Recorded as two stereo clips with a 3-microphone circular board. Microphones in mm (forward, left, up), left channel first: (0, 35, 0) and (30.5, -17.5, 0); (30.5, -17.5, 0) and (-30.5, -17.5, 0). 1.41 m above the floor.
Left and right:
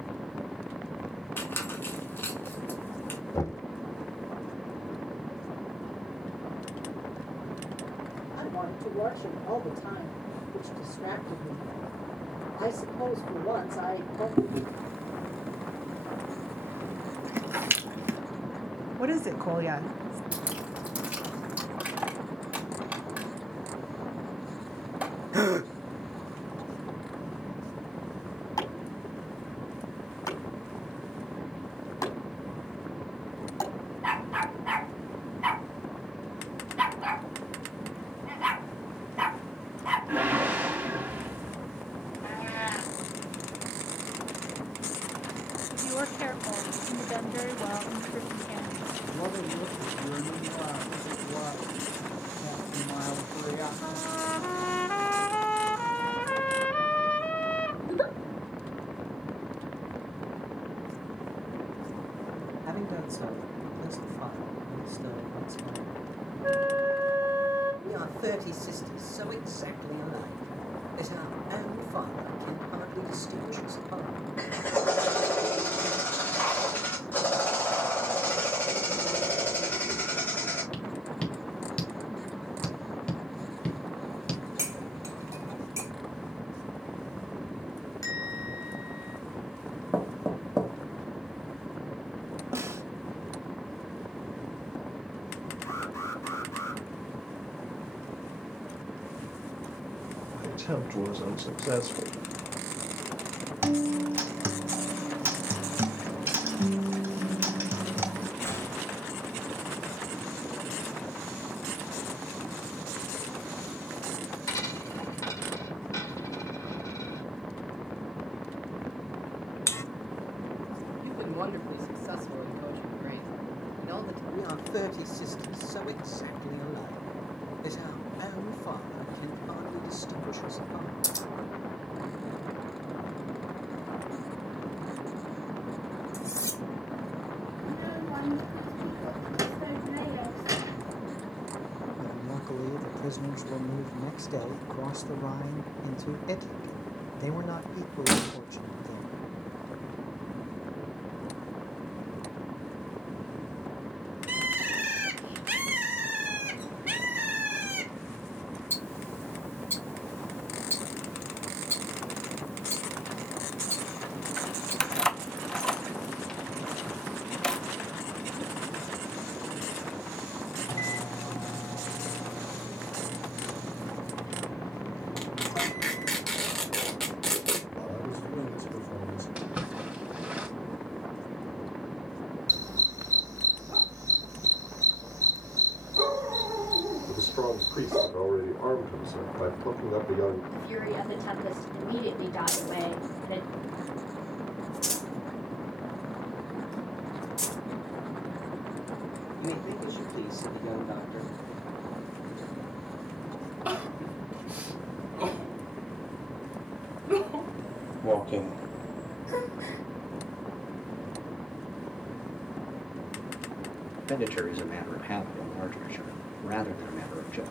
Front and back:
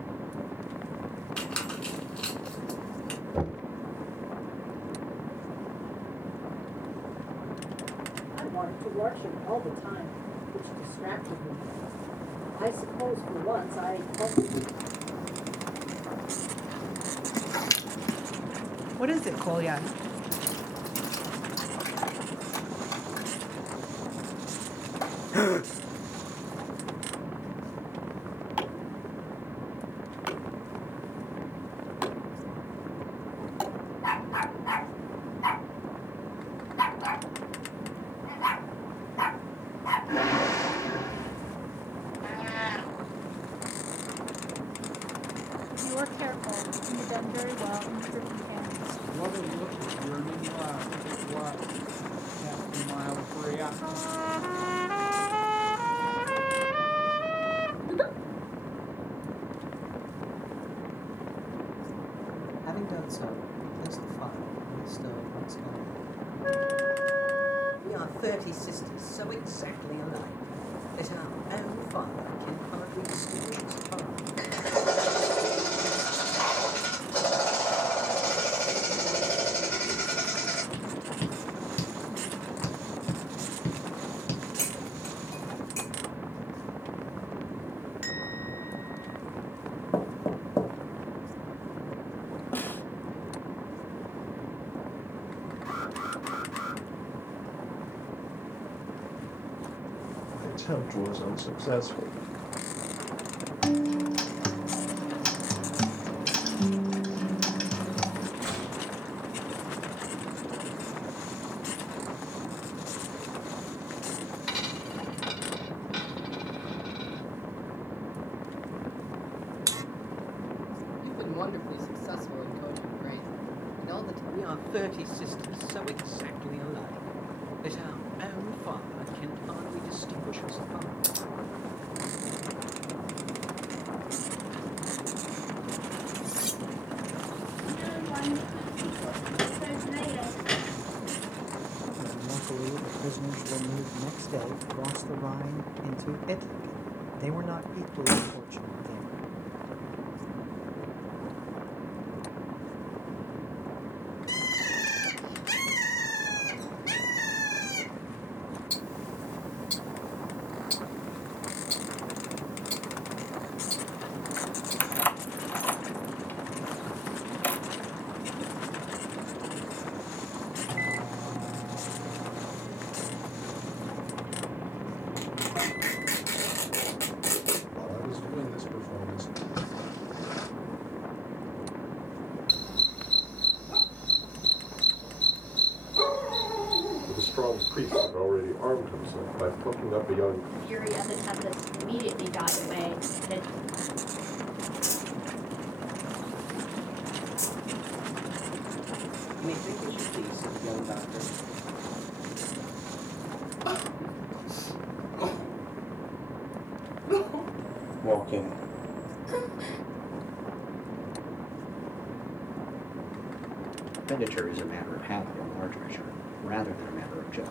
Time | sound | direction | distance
1.4 | a squeak | 75° left | 2.0 m
3.3 | knocking | 110° left | 1.2 m
8.3 | a woman speaking | 125° left | 5 m
14.4 | chewing | 10° right | 0.9 m
19.0 | a woman speaking | 100° right | 0.7 m
20.3 | dripping | 10° left | 3 m
21.7 | crushing | 10° left | 3.5 m
25.3 | a gasp | 40° right | 0.5 m
28.6 | chopping | 110° left | 5.5 m
34.0 | a dog barking | 15° left | 3 m
40.1 | a whoosh | straight ahead | 2.5 m
42.2 | a cat meowing | 70° left | 2 m
45.7 | a woman speaking | 175° left | 0.6 m
49.1 | a woman speaking | 100° left | 0.8 m
53.8 | a trumpet | 110° left | 0.9 m
57.8 | a giggle | 115° left | 1.4 m
62.6 | a man speaking | 20° right | 1.5 m
66.4 | a flute | straight ahead | 2.5 m
67.8 | a man speaking | 40° right | 1.7 m
74.4 | a drill | 65° left | 4 m
80.7 | tapping | 50° left | 2 m
84.6 | cutlery clinking | 30° right | 1.7 m
88.0 | a bell | 110° left | 3.5 m
89.9 | knocking | 25° left | 1.7 m
92.5 | a snare drum | 45° right | 0.7 m
95.7 | an alarm | 85° left | 6 m
100.4 | a man speaking | straight ahead | 1.0 m
103.6 | a guitar | 70° right | 1.5 m
108.4 | a door slam | 75° left | 5.5 m
114.5 | a dropped coin | 95° left | 5.5 m
119.7 | a buzzer | 160° left | 0.6 m
121.0 | a man speaking | 15° right | 1.5 m
124.3 | a man speaking | 110° left | 0.9 m
131.0 | scissors | 110° left | 1.7 m
136.1 | cutlery clinking | 100° left | 1.2 m
137.6 | a child speaking | 75° right | 1.7 m
142.0 | a man speaking | 135° left | 0.7 m
148.1 | a door slam | 30° left | 0.6 m
154.3 | a bird | straight ahead | 1.5 m
158.7 | ticking | 70° left | 4.5 m
164.4 | keys jangling | 45° left | 0.6 m
170.6 | a microwave | 120° left | 0.7 m
175.2 | tearing paper | 40° left | 2.5 m
177.7 | a man speaking | 75° left | 5.5 m
179.4 | a splash | 10° left | 3 m
182.5 | a dog barking | 60° right | 1.8 m
187.1 | a man speaking | 115° left | 5 m
190.5 | a woman speaking | 100° left | 2.5 m
192.5 | crumpling | 40° left | 2.5 m
199.4 | a man speaking | 125° left | 3.5 m
203.7 | crying | 5° left | 3 m
207.6 | footsteps | 60° left | 2.5 m
209.3 | a gasp | 85° left | 6 m
214.1 | a man speaking | 60° left | 1.9 m